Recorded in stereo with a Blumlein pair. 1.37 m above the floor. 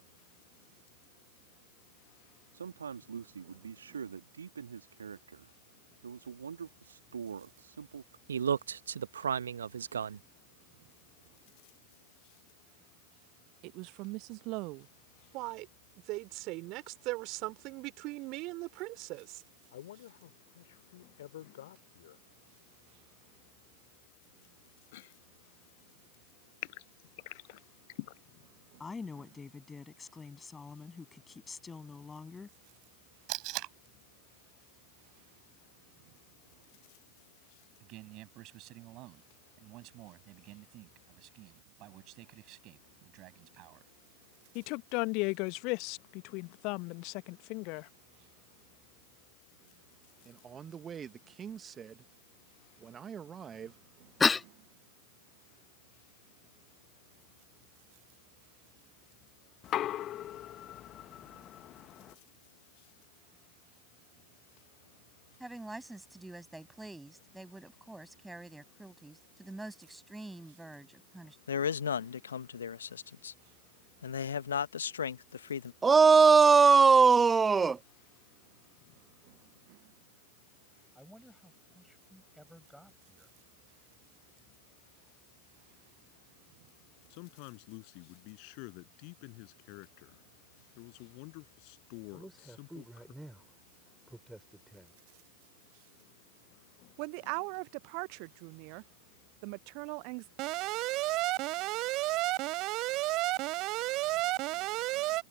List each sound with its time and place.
2.5 s a man speaking: 70° right
8.3 s a man speaking: 65° right
13.6 s a woman speaking: 40° right
15.3 s a woman speaking: 40° right
19.7 s a man speaking: 60° left
24.9 s a cough: 55° left
26.6 s a gasp: 50° left
28.8 s a woman speaking: 15° left
33.3 s tape being pulled: 40° right
37.8 s a man speaking: 40° right
44.5 s a woman speaking: 45° left
50.2 s a man speaking: 25° right
54.2 s a cough: 15° left
59.6 s knocking: 30° left
65.4 s a woman speaking: 5° right
71.5 s a man speaking: 70° left
75.8 s a shout: 15° right
81.0 s a man speaking: straight ahead
87.1 s a man speaking: 45° left
92.1 s a man speaking: 5° right
97.0 s a woman speaking: 45° right
100.4 s an alarm: 40° right